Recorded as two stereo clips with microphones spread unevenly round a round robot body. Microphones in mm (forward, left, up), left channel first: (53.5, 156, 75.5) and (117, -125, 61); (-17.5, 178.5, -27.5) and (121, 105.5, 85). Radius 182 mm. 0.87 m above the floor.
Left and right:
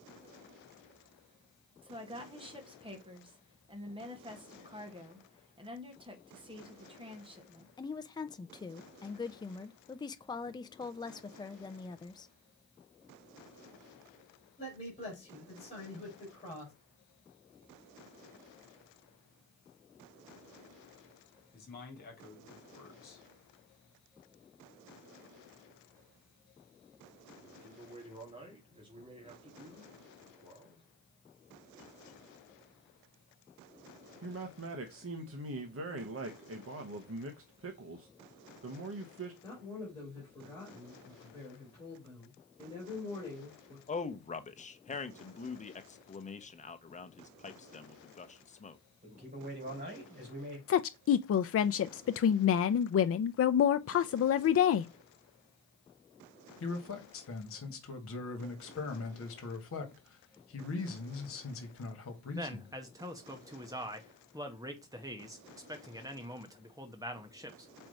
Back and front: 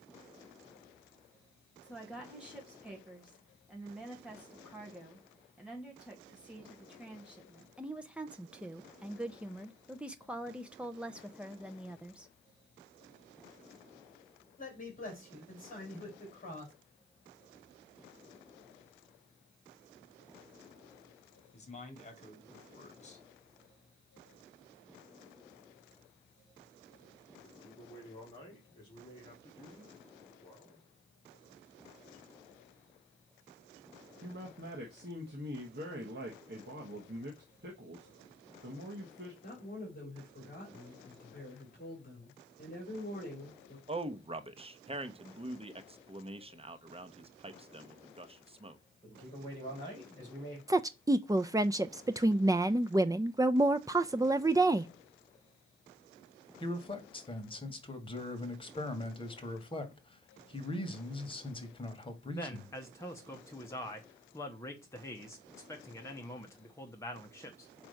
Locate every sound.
1.8 s a woman speaking: 145° right, 1.4 m
7.8 s a woman speaking: 170° left, 0.5 m
14.6 s a man speaking: 175° left, 4 m
21.5 s a man speaking: 165° left, 2.5 m
27.4 s a man speaking: 150° right, 2 m
34.2 s a man speaking: 90° right, 0.9 m
39.4 s a woman speaking: straight behind, 3.5 m
43.9 s a man speaking: 75° left, 1.0 m
49.0 s a man speaking: 145° right, 5 m
50.7 s a woman speaking: 80° left, 0.5 m
56.6 s a man speaking: 145° left, 1.8 m
62.4 s a man speaking: 155° right, 0.8 m